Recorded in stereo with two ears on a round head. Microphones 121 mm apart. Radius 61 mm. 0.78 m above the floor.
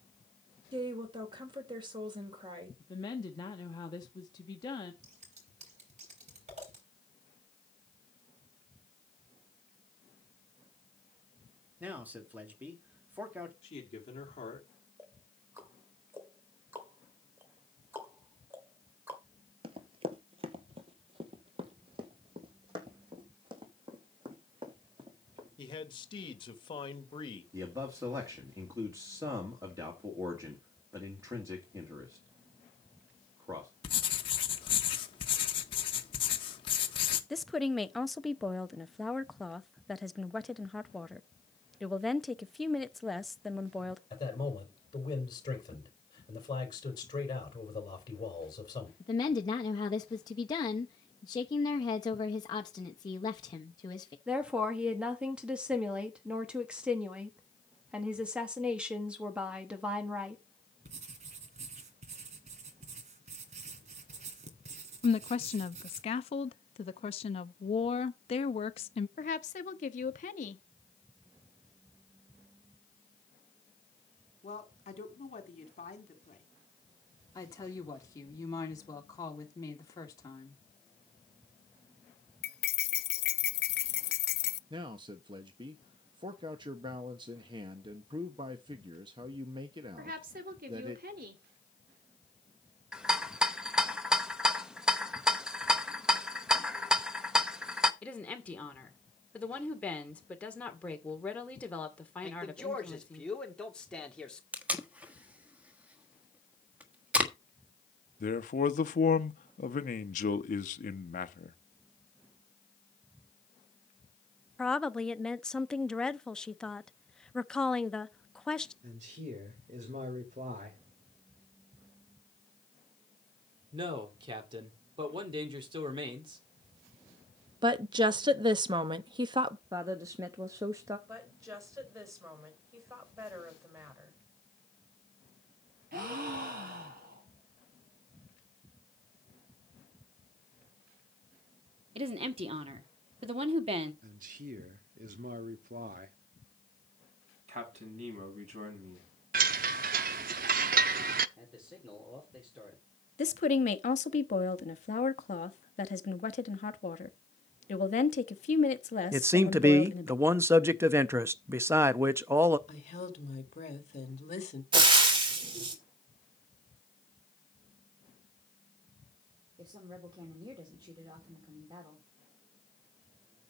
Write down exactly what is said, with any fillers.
Yea, wilt thou comfort their souls and cry. The men did not know how this was to be done. Now, said Fledgeby, fork out. She had given her heart. He had steeds of fine breed. The above selection includes some of doubtful origin, but intrinsic interest. Cross. This pudding may also be boiled in a floured cloth that has been wetted in hot water. It will then take a few minutes less than when boiled. At that moment, the wind strengthened, and the flag stood straight out over the lofty walls of some. The men did not know how this was to be done, and shaking their heads over his obstinacy left him to his fate. Therefore he had nothing to dissimulate nor to extenuate, and his assassinations were by divine right. From the question of the scaffold to the question of war, their works, and perhaps they will give you a penny. Well, I don't know whether you'd find them right. I tell you what, Hugh, you might as well call with me the first time. Now, said Fledgeby, fork out your balance in hand and prove by figures how you make it out. Perhaps they will give you a it... penny. It is an empty honor. For the one who bends but does not break will readily develop the fine Make art the of George's view and don't stand here. Therefore the form of an angel is in matter. Probably it meant something dreadful, she thought, recalling the question. And here is my reply. No, Captain, but one danger still remains. But just at this moment, he thought Father De Smet was so stuck. But just at this moment, he thought better of the matter. It is an empty honor. For the one who bends. And here is my reply. Captain Nemo rejoined me. At the signal, off they started. This pudding may also be boiled in a floured cloth that has been wetted in hot water. It will then take a few minutes less. It seemed to be the one subject of interest, beside which all of... I held my breath and listened. If some rebel cannoneer doesn't shoot it off in the coming battle.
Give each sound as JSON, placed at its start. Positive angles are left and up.
{"t": 0.7, "sound": "a woman speaking", "side_deg": -40, "distance_m": 3.0}
{"t": 2.8, "sound": "a woman speaking", "side_deg": 30, "distance_m": 1.0}
{"t": 5.0, "sound": "scissors", "side_deg": -55, "distance_m": 5.5}
{"t": 11.8, "sound": "a man speaking", "side_deg": -15, "distance_m": 1.9}
{"t": 13.6, "sound": "a man speaking", "side_deg": 45, "distance_m": 1.8}
{"t": 15.0, "sound": "ticking", "side_deg": -15, "distance_m": 2.0}
{"t": 19.6, "sound": "running footsteps", "side_deg": -40, "distance_m": 1.0}
{"t": 25.6, "sound": "a man speaking", "side_deg": 35, "distance_m": 1.3}
{"t": 27.5, "sound": "a man speaking", "side_deg": -25, "distance_m": 1.9}
{"t": 33.8, "sound": "writing", "side_deg": 35, "distance_m": 1.1}
{"t": 37.3, "sound": "a woman speaking", "side_deg": 0, "distance_m": 0.6}
{"t": 44.1, "sound": "a man speaking", "side_deg": 30, "distance_m": 4.0}
{"t": 49.0, "sound": "a woman speaking", "side_deg": 30, "distance_m": 0.8}
{"t": 54.3, "sound": "a woman speaking", "side_deg": -10, "distance_m": 1.1}
{"t": 60.9, "sound": "writing", "side_deg": -55, "distance_m": 1.8}
{"t": 65.0, "sound": "a woman speaking", "side_deg": 45, "distance_m": 0.5}
{"t": 69.2, "sound": "a woman speaking", "side_deg": 55, "distance_m": 1.0}
{"t": 74.4, "sound": "a woman speaking", "side_deg": 50, "distance_m": 2.5}
{"t": 77.3, "sound": "a woman speaking", "side_deg": 25, "distance_m": 2.0}
{"t": 82.4, "sound": "cutlery clinking", "side_deg": 90, "distance_m": 0.6}
{"t": 84.7, "sound": "a man speaking", "side_deg": -35, "distance_m": 0.9}
{"t": 90.0, "sound": "a woman speaking", "side_deg": -70, "distance_m": 2.0}
{"t": 92.9, "sound": "a rattle", "side_deg": -5, "distance_m": 0.8}
{"t": 98.0, "sound": "a woman speaking", "side_deg": 10, "distance_m": 1.9}
{"t": 102.2, "sound": "a man speaking", "side_deg": 5, "distance_m": 2.0}
{"t": 104.5, "sound": "tape being pulled", "side_deg": -10, "distance_m": 1.3}
{"t": 108.2, "sound": "a man speaking", "side_deg": 60, "distance_m": 0.9}
{"t": 114.6, "sound": "a woman speaking", "side_deg": 5, "distance_m": 0.6}
{"t": 118.8, "sound": "a man speaking", "side_deg": -55, "distance_m": 2.5}
{"t": 123.7, "sound": "a man speaking", "side_deg": -35, "distance_m": 2.0}
{"t": 127.6, "sound": "a woman speaking", "side_deg": -35, "distance_m": 0.7}
{"t": 129.7, "sound": "a woman speaking", "side_deg": -25, "distance_m": 0.7}
{"t": 131.1, "sound": "a woman speaking", "side_deg": -25, "distance_m": 4.0}
{"t": 135.9, "sound": "a gasp", "side_deg": -75, "distance_m": 3.5}
{"t": 141.9, "sound": "a woman speaking", "side_deg": -45, "distance_m": 1.2}
{"t": 144.0, "sound": "a man speaking", "side_deg": -65, "distance_m": 1.1}
{"t": 147.5, "sound": "a man speaking", "side_deg": -60, "distance_m": 5.0}
{"t": 149.3, "sound": "a chime", "side_deg": -70, "distance_m": 0.5}
{"t": 151.4, "sound": "a man speaking", "side_deg": -5, "distance_m": 2.5}
{"t": 153.2, "sound": "a woman speaking", "side_deg": 55, "distance_m": 0.9}
{"t": 159.1, "sound": "a man speaking", "side_deg": -20, "distance_m": 0.5}
{"t": 162.7, "sound": "a woman speaking", "side_deg": 50, "distance_m": 1.8}
{"t": 164.7, "sound": "frying", "side_deg": -40, "distance_m": 1.8}
{"t": 169.6, "sound": "a woman speaking", "side_deg": -35, "distance_m": 2.5}